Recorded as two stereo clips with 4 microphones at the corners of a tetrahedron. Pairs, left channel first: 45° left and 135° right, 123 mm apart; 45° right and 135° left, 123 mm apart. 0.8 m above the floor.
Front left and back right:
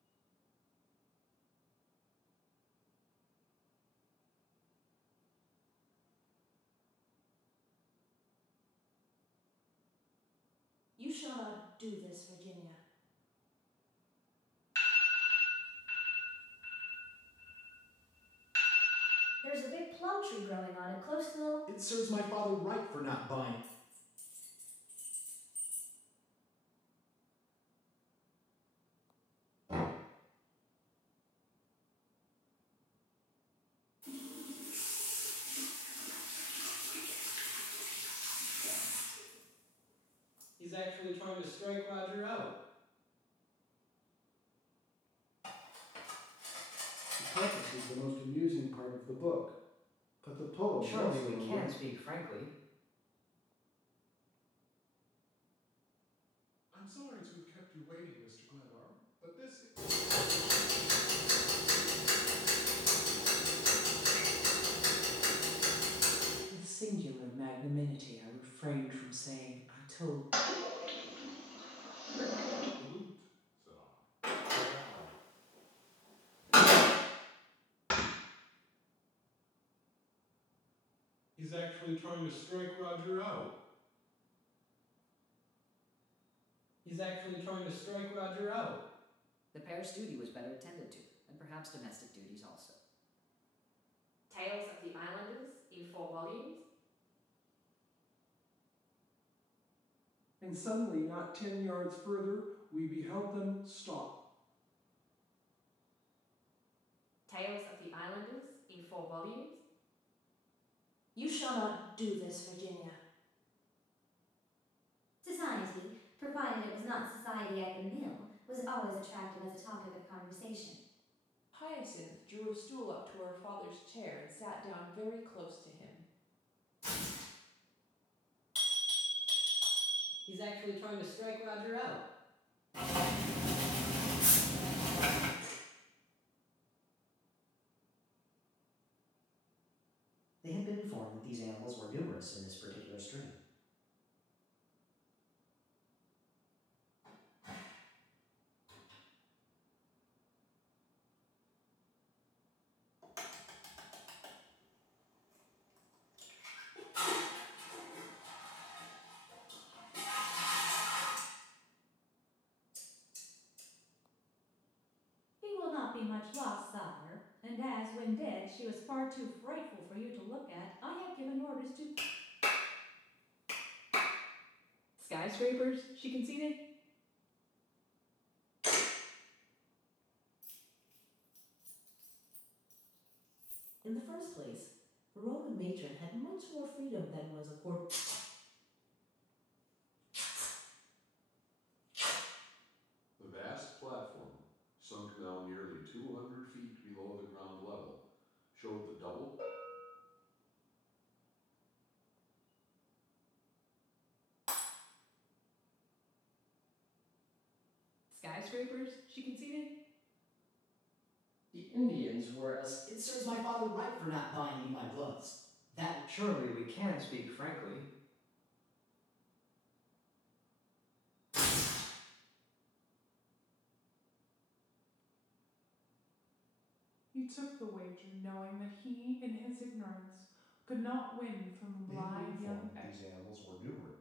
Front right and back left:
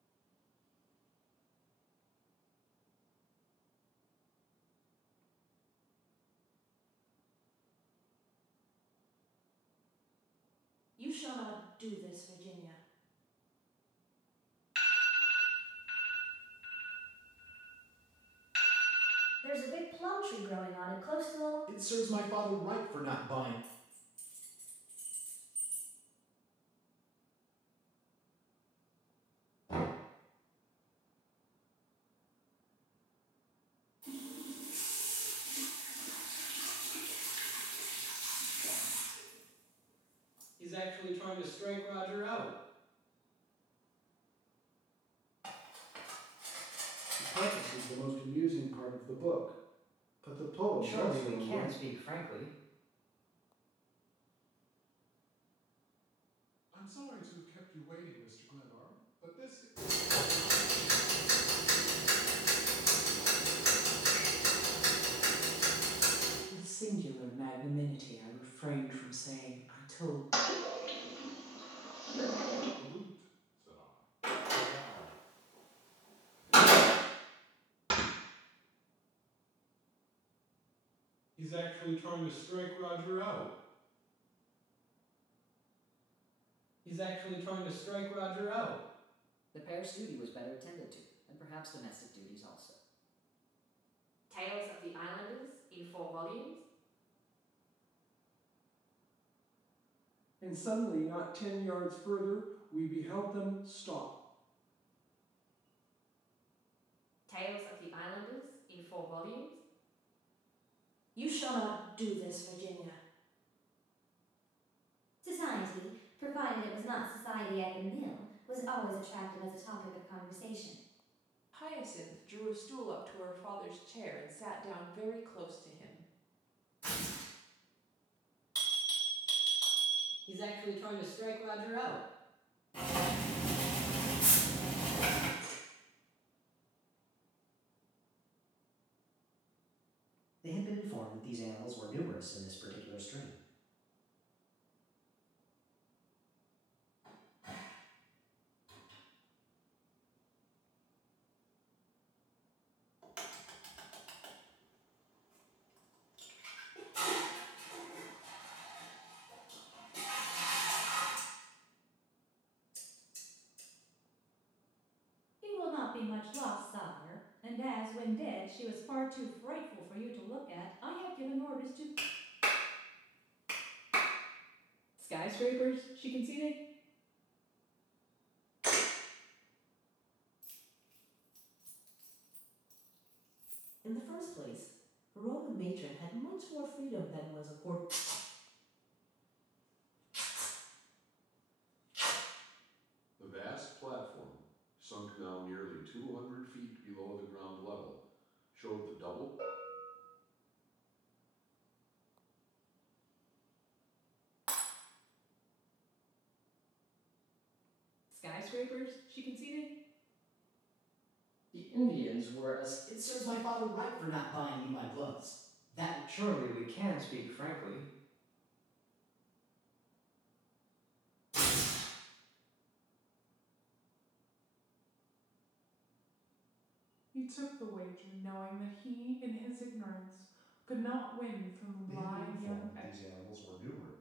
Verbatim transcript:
You shall not do this, Virginia. There's a big plum tree growing on it close to the... It serves my father right for not buying. He's actually trying to strike Roger out. The preface is the most amusing part of the book, but the poem... Surely we can't speak frankly. I'm sorry to have kept you waiting, Mister Glenarm, but this... With singular magnanimity, I refrained from saying, I told... He's actually trying to strike Roger out. He's actually trying to strike Roger out. The pair's duty was better attended to, and perhaps domestic duties also. Tales of the Islanders in four volumes? And suddenly, not ten yards further, we beheld them stop. Tales of the Islanders in four volumes? You shall not do this, Virginia. Society, provided it was not society at the mill, was always attractive as a topic of conversation. Hyacinth drew a stool up to her father's chair and sat down very close to him. He's actually trying to strike Roger out. They had been informed that these animals were numerous in this particular stream. Be much loss, sire, and as, when dead, she was far too frightful for you to look at, I have given orders to... Skyscrapers, she conceded? In the first place, the Roman matron had much more freedom than was accorded. The vast platform, sunk down nearly two hundred feet below the ground level, showed the double... Skyscrapers, she conceded? The Indians were as... It serves my father right for not buying me my gloves. That surely we can speak frankly. He took the wager, knowing that he, in his ignorance, could not win from the blind young... These animals were numerous.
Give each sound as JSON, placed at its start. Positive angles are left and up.
{"t": 11.0, "sound": "a woman speaking", "azimuth_deg": -150, "distance_m": 0.6}
{"t": 14.8, "sound": "an alarm", "azimuth_deg": 55, "distance_m": 1.3}
{"t": 19.4, "sound": "a woman speaking", "azimuth_deg": 10, "distance_m": 1.7}
{"t": 21.7, "sound": "a man speaking", "azimuth_deg": 105, "distance_m": 0.6}
{"t": 23.6, "sound": "keys jangling", "azimuth_deg": 40, "distance_m": 1.0}
{"t": 29.7, "sound": "knocking", "azimuth_deg": -90, "distance_m": 1.1}
{"t": 34.0, "sound": "a running tap", "azimuth_deg": -175, "distance_m": 0.8}
{"t": 40.6, "sound": "a man speaking", "azimuth_deg": 40, "distance_m": 1.4}
{"t": 45.4, "sound": "cutlery clinking", "azimuth_deg": 55, "distance_m": 1.1}
{"t": 47.2, "sound": "a man speaking", "azimuth_deg": 100, "distance_m": 0.6}
{"t": 50.8, "sound": "a man speaking", "azimuth_deg": -45, "distance_m": 1.2}
{"t": 56.7, "sound": "a man speaking", "azimuth_deg": -35, "distance_m": 1.3}
{"t": 59.8, "sound": "ticking", "azimuth_deg": 10, "distance_m": 1.7}
{"t": 66.5, "sound": "a woman speaking", "azimuth_deg": -90, "distance_m": 0.8}
{"t": 70.3, "sound": "a toilet flushing", "azimuth_deg": -75, "distance_m": 0.6}
{"t": 72.8, "sound": "a man speaking", "azimuth_deg": 90, "distance_m": 0.7}
{"t": 74.2, "sound": "a door slam", "azimuth_deg": -30, "distance_m": 1.1}
{"t": 77.9, "sound": "snoring", "azimuth_deg": 120, "distance_m": 0.5}
{"t": 81.4, "sound": "a man speaking", "azimuth_deg": -45, "distance_m": 1.4}
{"t": 86.8, "sound": "a man speaking", "azimuth_deg": 25, "distance_m": 1.2}
{"t": 89.5, "sound": "a man speaking", "azimuth_deg": -45, "distance_m": 0.5}
{"t": 94.3, "sound": "a woman speaking", "azimuth_deg": -155, "distance_m": 0.9}
{"t": 100.4, "sound": "a woman speaking", "azimuth_deg": -55, "distance_m": 1.0}
{"t": 107.3, "sound": "a woman speaking", "azimuth_deg": -5, "distance_m": 0.6}
{"t": 111.2, "sound": "a woman speaking", "azimuth_deg": 75, "distance_m": 0.6}
{"t": 115.2, "sound": "a woman speaking", "azimuth_deg": -35, "distance_m": 1.5}
{"t": 121.5, "sound": "a woman speaking", "azimuth_deg": 45, "distance_m": 0.6}
{"t": 126.8, "sound": "tearing paper", "azimuth_deg": 25, "distance_m": 1.7}
{"t": 128.6, "sound": "a bell", "azimuth_deg": 15, "distance_m": 1.4}
{"t": 130.3, "sound": "a man speaking", "azimuth_deg": -170, "distance_m": 0.6}
{"t": 132.7, "sound": "writing", "azimuth_deg": -85, "distance_m": 0.7}
{"t": 135.4, "sound": "a camera shutter", "azimuth_deg": 10, "distance_m": 1.2}
{"t": 140.4, "sound": "a man speaking", "azimuth_deg": 0, "distance_m": 1.1}
{"t": 147.0, "sound": "a cupboard door", "azimuth_deg": -10, "distance_m": 2.0}
{"t": 153.0, "sound": "a crack", "azimuth_deg": -160, "distance_m": 0.6}
{"t": 156.8, "sound": "dishes clattering", "azimuth_deg": -10, "distance_m": 1.5}
{"t": 161.2, "sound": "scissors", "azimuth_deg": -105, "distance_m": 1.1}
{"t": 165.4, "sound": "a woman speaking", "azimuth_deg": 5, "distance_m": 0.7}
{"t": 172.0, "sound": "a clap", "azimuth_deg": 65, "distance_m": 1.1}
{"t": 175.0, "sound": "a man speaking", "azimuth_deg": -35, "distance_m": 0.9}
{"t": 178.6, "sound": "a camera shutter", "azimuth_deg": 60, "distance_m": 1.3}
{"t": 180.4, "sound": "keys jangling", "azimuth_deg": 40, "distance_m": 0.5}
{"t": 183.8, "sound": "a woman speaking", "azimuth_deg": -100, "distance_m": 0.8}
{"t": 187.9, "sound": "tearing paper", "azimuth_deg": 55, "distance_m": 1.1}
{"t": 193.2, "sound": "a man speaking", "azimuth_deg": 60, "distance_m": 0.9}
{"t": 199.4, "sound": "a bell", "azimuth_deg": 10, "distance_m": 1.6}
{"t": 204.5, "sound": "breaking glass", "azimuth_deg": -145, "distance_m": 0.5}
{"t": 208.1, "sound": "a man speaking", "azimuth_deg": -60, "distance_m": 0.5}
{"t": 211.5, "sound": "a man speaking", "azimuth_deg": -90, "distance_m": 1.3}
{"t": 212.9, "sound": "a man speaking", "azimuth_deg": -75, "distance_m": 1.5}
{"t": 216.1, "sound": "a man speaking", "azimuth_deg": 60, "distance_m": 1.0}
{"t": 221.3, "sound": "tearing paper", "azimuth_deg": -30, "distance_m": 1.3}
{"t": 227.1, "sound": "a woman speaking", "azimuth_deg": -10, "distance_m": 0.7}
{"t": 231.9, "sound": "a man speaking", "azimuth_deg": 20, "distance_m": 1.1}